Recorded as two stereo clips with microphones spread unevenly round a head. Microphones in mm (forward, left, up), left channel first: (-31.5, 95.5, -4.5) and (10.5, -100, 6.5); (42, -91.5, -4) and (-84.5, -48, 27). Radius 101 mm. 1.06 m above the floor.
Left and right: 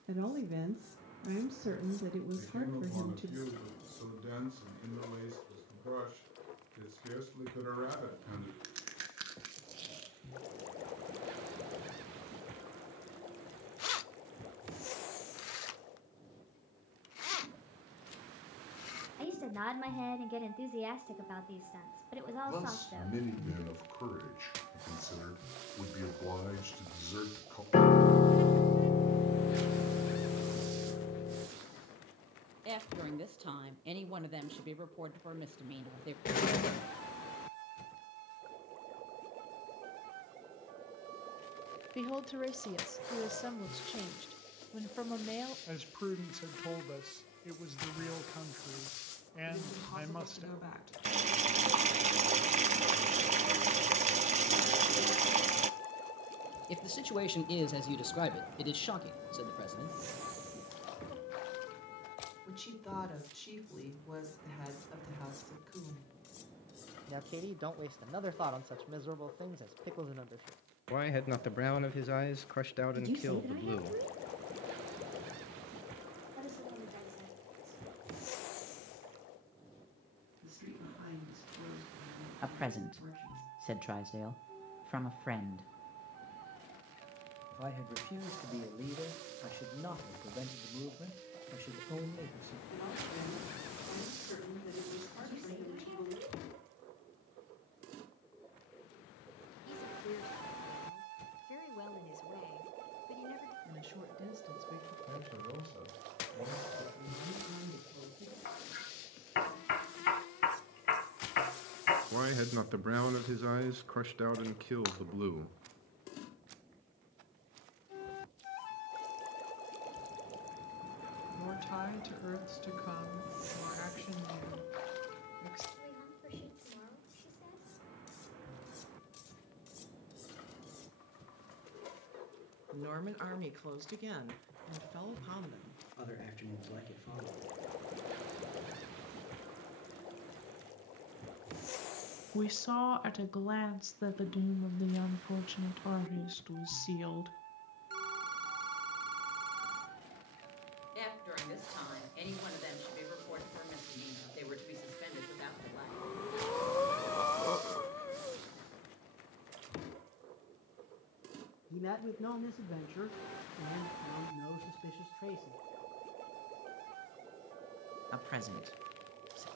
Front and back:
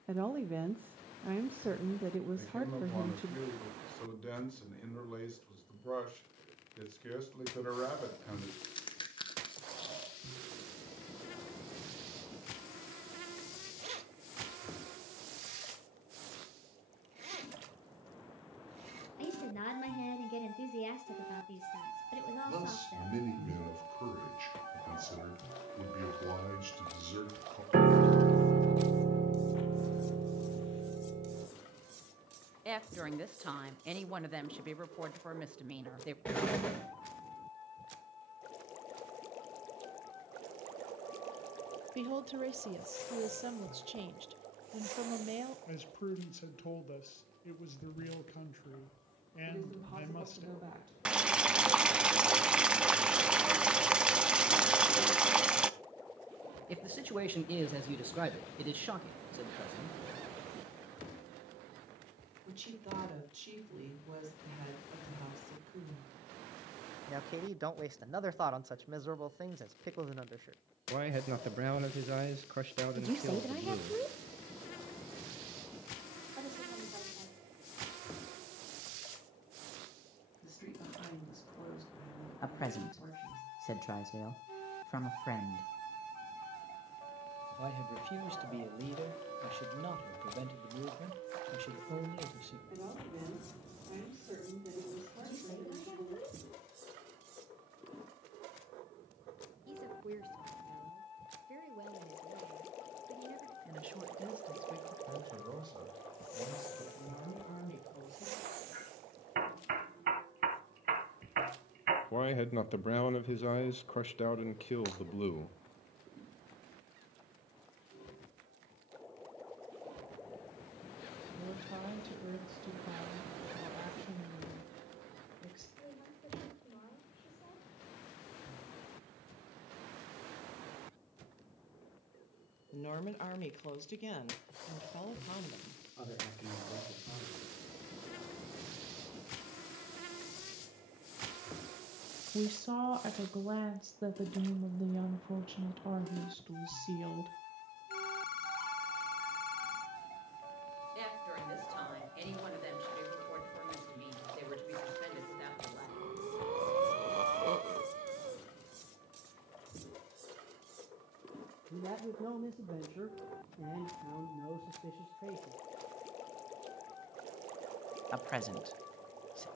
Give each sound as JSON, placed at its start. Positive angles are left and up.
{"t": 0.1, "sound": "a woman speaking", "azimuth_deg": -120, "distance_m": 0.9}
{"t": 2.4, "sound": "a man speaking", "azimuth_deg": -100, "distance_m": 6.0}
{"t": 8.6, "sound": "a crack", "azimuth_deg": -65, "distance_m": 1.3}
{"t": 13.8, "sound": "keys jangling", "azimuth_deg": 110, "distance_m": 0.6}
{"t": 19.2, "sound": "a woman speaking", "azimuth_deg": 5, "distance_m": 1.7}
{"t": 22.5, "sound": "a man speaking", "azimuth_deg": 180, "distance_m": 3.5}
{"t": 27.7, "sound": "a piano", "azimuth_deg": 150, "distance_m": 1.1}
{"t": 32.6, "sound": "a woman speaking", "azimuth_deg": -100, "distance_m": 0.6}
{"t": 36.2, "sound": "an explosion", "azimuth_deg": 55, "distance_m": 1.5}
{"t": 42.0, "sound": "a woman speaking", "azimuth_deg": -175, "distance_m": 0.7}
{"t": 45.7, "sound": "a man speaking", "azimuth_deg": 10, "distance_m": 0.9}
{"t": 49.5, "sound": "a woman speaking", "azimuth_deg": 90, "distance_m": 3.0}
{"t": 51.0, "sound": "boiling", "azimuth_deg": -125, "distance_m": 0.7}
{"t": 56.7, "sound": "a man speaking", "azimuth_deg": 70, "distance_m": 0.8}
{"t": 62.5, "sound": "a woman speaking", "azimuth_deg": -170, "distance_m": 4.0}
{"t": 67.1, "sound": "a man speaking", "azimuth_deg": -135, "distance_m": 0.6}
{"t": 70.9, "sound": "a man speaking", "azimuth_deg": 125, "distance_m": 0.7}
{"t": 73.0, "sound": "a woman speaking", "azimuth_deg": -110, "distance_m": 0.9}
{"t": 76.4, "sound": "a woman speaking", "azimuth_deg": -140, "distance_m": 4.0}
{"t": 80.4, "sound": "a woman speaking", "azimuth_deg": -85, "distance_m": 7.5}
{"t": 82.4, "sound": "a man speaking", "azimuth_deg": 5, "distance_m": 0.7}
{"t": 87.5, "sound": "a man speaking", "azimuth_deg": -155, "distance_m": 1.5}
{"t": 92.7, "sound": "a woman speaking", "azimuth_deg": 95, "distance_m": 6.5}
{"t": 95.2, "sound": "a woman speaking", "azimuth_deg": -85, "distance_m": 7.5}
{"t": 99.7, "sound": "a woman speaking", "azimuth_deg": 115, "distance_m": 1.0}
{"t": 103.7, "sound": "a woman speaking", "azimuth_deg": -115, "distance_m": 1.5}
{"t": 105.1, "sound": "a man speaking", "azimuth_deg": -140, "distance_m": 4.0}
{"t": 107.0, "sound": "a woman speaking", "azimuth_deg": -40, "distance_m": 7.5}
{"t": 108.5, "sound": "hammering", "azimuth_deg": 145, "distance_m": 3.0}
{"t": 112.1, "sound": "a man speaking", "azimuth_deg": -50, "distance_m": 0.8}
{"t": 114.8, "sound": "breaking glass", "azimuth_deg": 110, "distance_m": 1.7}
{"t": 121.4, "sound": "a woman speaking", "azimuth_deg": 90, "distance_m": 1.8}
{"t": 125.8, "sound": "a woman speaking", "azimuth_deg": 50, "distance_m": 3.5}
{"t": 132.7, "sound": "a woman speaking", "azimuth_deg": -40, "distance_m": 1.1}
{"t": 136.0, "sound": "a man speaking", "azimuth_deg": 55, "distance_m": 3.0}
{"t": 142.3, "sound": "a woman speaking", "azimuth_deg": 95, "distance_m": 1.3}
{"t": 147.9, "sound": "a phone ringing", "azimuth_deg": -15, "distance_m": 0.7}
{"t": 150.9, "sound": "a woman speaking", "azimuth_deg": 140, "distance_m": 3.5}
{"t": 155.9, "sound": "breathing", "azimuth_deg": 180, "distance_m": 0.6}
{"t": 161.7, "sound": "a man speaking", "azimuth_deg": 85, "distance_m": 1.0}
{"t": 168.1, "sound": "a man speaking", "azimuth_deg": -95, "distance_m": 0.6}